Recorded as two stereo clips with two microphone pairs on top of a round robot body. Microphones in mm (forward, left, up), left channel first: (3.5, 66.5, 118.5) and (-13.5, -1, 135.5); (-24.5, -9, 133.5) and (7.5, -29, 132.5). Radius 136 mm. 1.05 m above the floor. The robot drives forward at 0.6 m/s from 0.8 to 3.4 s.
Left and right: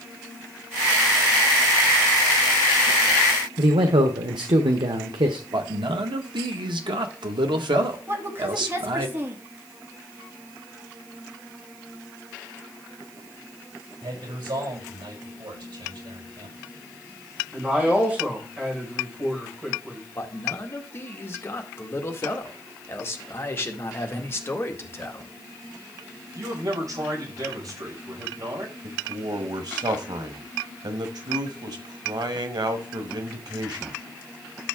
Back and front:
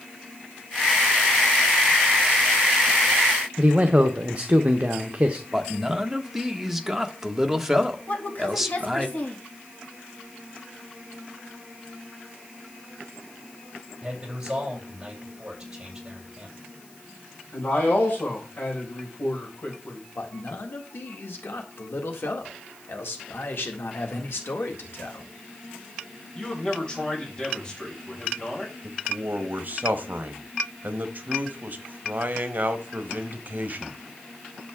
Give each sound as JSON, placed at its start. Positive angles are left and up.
{"t": 3.6, "sound": "a man speaking", "azimuth_deg": -85, "distance_m": 0.9}
{"t": 5.5, "sound": "a man speaking", "azimuth_deg": -110, "distance_m": 1.6}
{"t": 8.1, "sound": "a woman speaking", "azimuth_deg": -165, "distance_m": 3.0}
{"t": 14.0, "sound": "a man speaking", "azimuth_deg": -100, "distance_m": 7.5}
{"t": 17.5, "sound": "a man speaking", "azimuth_deg": 180, "distance_m": 5.5}
{"t": 20.1, "sound": "a man speaking", "azimuth_deg": 130, "distance_m": 2.0}
{"t": 26.4, "sound": "a man speaking", "azimuth_deg": -140, "distance_m": 5.5}
{"t": 28.8, "sound": "a man speaking", "azimuth_deg": -70, "distance_m": 1.3}